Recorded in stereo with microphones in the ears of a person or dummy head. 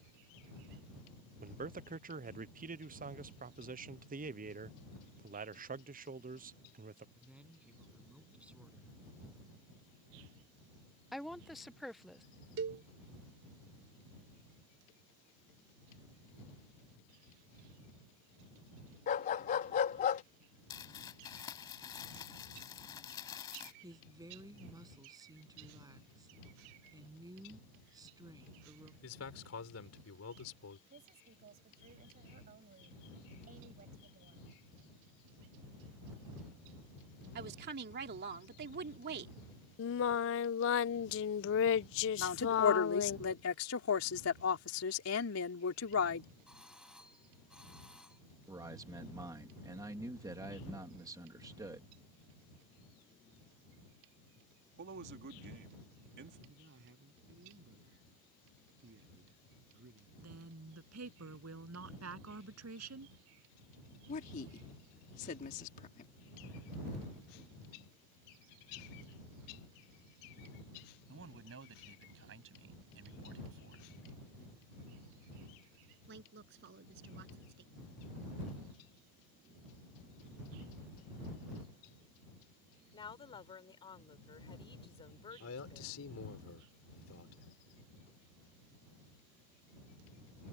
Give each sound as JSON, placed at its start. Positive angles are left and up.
{"t": 1.4, "sound": "a man speaking", "side_deg": -35}
{"t": 7.2, "sound": "a man speaking", "side_deg": -10}
{"t": 11.1, "sound": "a woman speaking", "side_deg": 0}
{"t": 12.6, "sound": "a cowbell", "side_deg": -55}
{"t": 19.1, "sound": "a dog barking", "side_deg": 35}
{"t": 20.7, "sound": "crumpling", "side_deg": 20}
{"t": 23.8, "sound": "a woman speaking", "side_deg": -20}
{"t": 29.0, "sound": "a man speaking", "side_deg": 85}
{"t": 30.9, "sound": "a woman speaking", "side_deg": -40}
{"t": 37.4, "sound": "a woman speaking", "side_deg": -60}
{"t": 39.8, "sound": "singing", "side_deg": 70}
{"t": 42.2, "sound": "a woman speaking", "side_deg": 85}
{"t": 46.5, "sound": "a doorbell", "side_deg": 0}
{"t": 48.5, "sound": "a man speaking", "side_deg": -25}
{"t": 54.8, "sound": "a man speaking", "side_deg": -55}
{"t": 56.5, "sound": "a man speaking", "side_deg": -70}
{"t": 60.2, "sound": "a woman speaking", "side_deg": -80}
{"t": 64.1, "sound": "a woman speaking", "side_deg": 45}
{"t": 71.1, "sound": "a man speaking", "side_deg": -75}
{"t": 76.1, "sound": "a woman speaking", "side_deg": -65}
{"t": 82.9, "sound": "a woman speaking", "side_deg": 35}
{"t": 85.4, "sound": "a man speaking", "side_deg": 80}